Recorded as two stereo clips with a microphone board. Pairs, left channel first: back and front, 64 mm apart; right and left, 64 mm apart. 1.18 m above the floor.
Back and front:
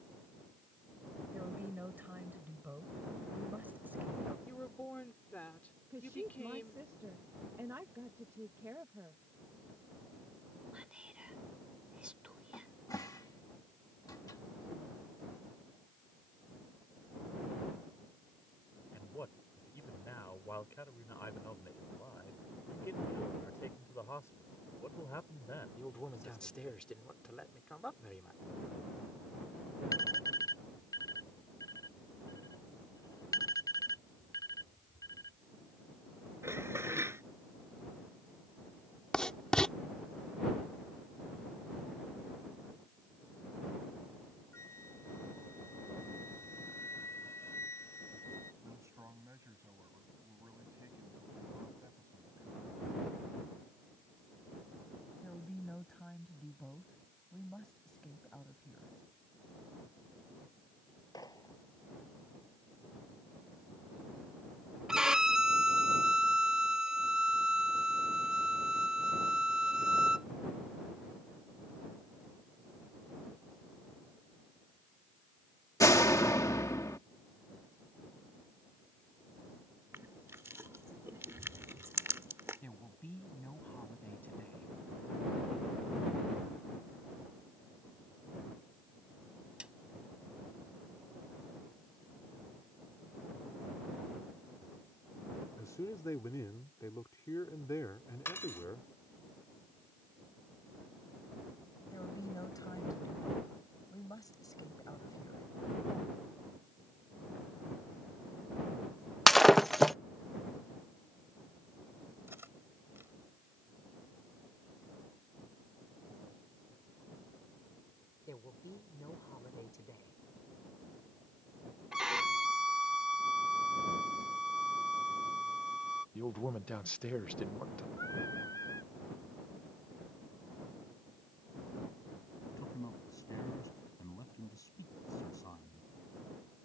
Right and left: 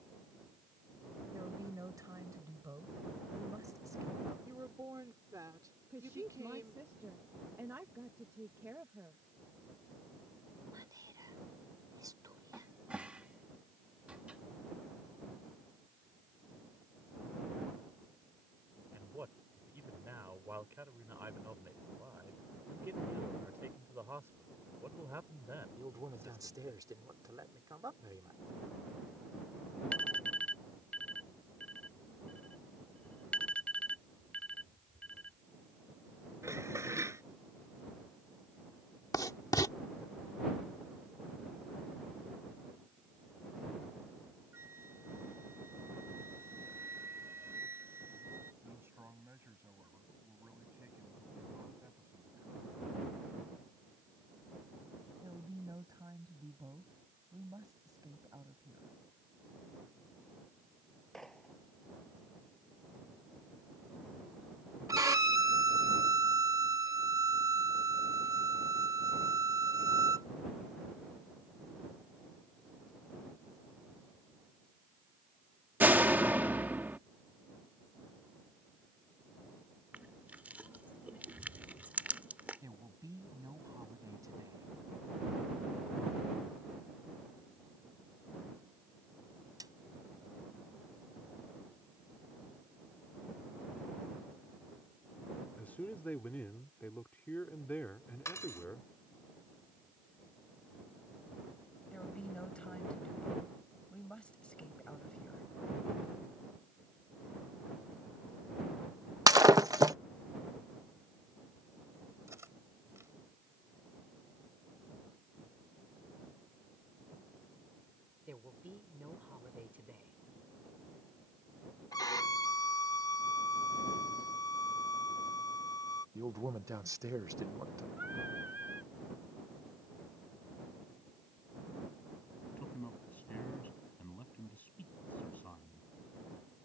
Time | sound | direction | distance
1.3 | a woman speaking | 60° left | ?
4.5 | a woman speaking | 115° left | ?
5.9 | a woman speaking | 45° left | ?
10.7 | whispering | 75° left | ?
12.5 | a cupboard door | 160° left | ?
18.9 | a man speaking | 140° left | ?
25.8 | a man speaking | 105° left | ?
29.9 | an alarm | 160° right | ?
36.4 | dishes clattering | 50° left | ?
39.1 | writing | 100° right | ?
44.5 | a flute | 140° left | ?
48.6 | a man speaking | 40° left | ?
55.2 | a woman speaking | 100° left | ?
61.1 | a gunshot | 175° right | ?
64.9 | a violin | 80° left | ?
75.8 | a door slam | 150° left | ?
79.9 | crushing | 30° left | ?
82.6 | a woman speaking | 120° left | ?
89.6 | a snare drum | 75° left | ?
95.6 | a man speaking | 150° right | ?
98.2 | cutlery clinking | 130° right | ?
101.9 | a woman speaking | 165° right | ?
109.3 | breaking glass | 95° left | ?
112.3 | cutlery clinking | 50° left | ?
118.3 | a woman speaking | 155° left | ?
121.9 | a violin | 80° right | ?
126.2 | a man speaking | 110° left | ?
128.0 | singing | 150° left | ?
132.4 | a man speaking | 155° right | ?